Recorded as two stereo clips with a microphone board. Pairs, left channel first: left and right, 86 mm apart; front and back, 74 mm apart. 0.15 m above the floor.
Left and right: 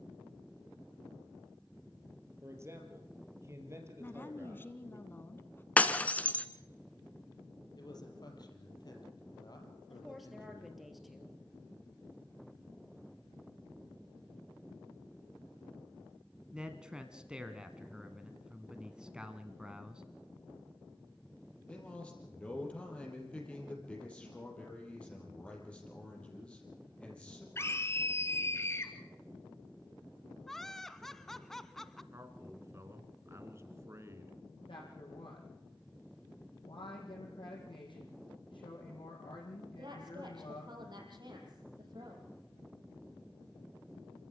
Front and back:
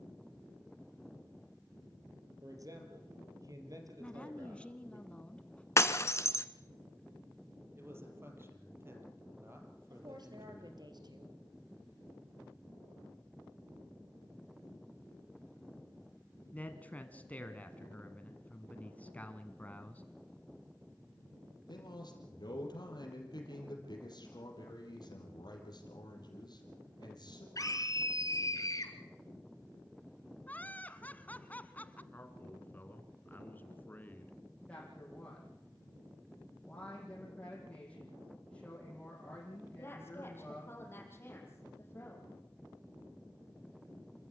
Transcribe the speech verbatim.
For example, he invented the Madame telegraph. Eugénie Lalonde. It was a function intended not for Of course, there are good days too. Ned Trent stared after her a minute from beneath scowling brows. They lost no time in picking the biggest strawberries and ripest oranges, and so... Hark, old fellow, I was afraid. Chapter one. Why democratic nations show a more ardent and enduring love... That sketch had followed that chance, the throne.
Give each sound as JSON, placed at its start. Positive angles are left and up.
{"t": 2.4, "sound": "a man speaking", "azimuth_deg": -145, "distance_m": 3.5}
{"t": 4.0, "sound": "a woman speaking", "azimuth_deg": 55, "distance_m": 1.2}
{"t": 5.8, "sound": "breaking glass", "azimuth_deg": 25, "distance_m": 1.1}
{"t": 7.8, "sound": "a man speaking", "azimuth_deg": 125, "distance_m": 3.5}
{"t": 9.9, "sound": "a woman speaking", "azimuth_deg": 180, "distance_m": 3.0}
{"t": 16.5, "sound": "a man speaking", "azimuth_deg": -25, "distance_m": 1.2}
{"t": 21.7, "sound": "a man speaking", "azimuth_deg": 15, "distance_m": 4.0}
{"t": 27.6, "sound": "a scream", "azimuth_deg": 35, "distance_m": 2.5}
{"t": 30.5, "sound": "laughter", "azimuth_deg": 10, "distance_m": 1.0}
{"t": 32.1, "sound": "a man speaking", "azimuth_deg": -50, "distance_m": 2.0}
{"t": 34.7, "sound": "a man speaking", "azimuth_deg": 75, "distance_m": 5.5}
{"t": 39.8, "sound": "a woman speaking", "azimuth_deg": -60, "distance_m": 5.0}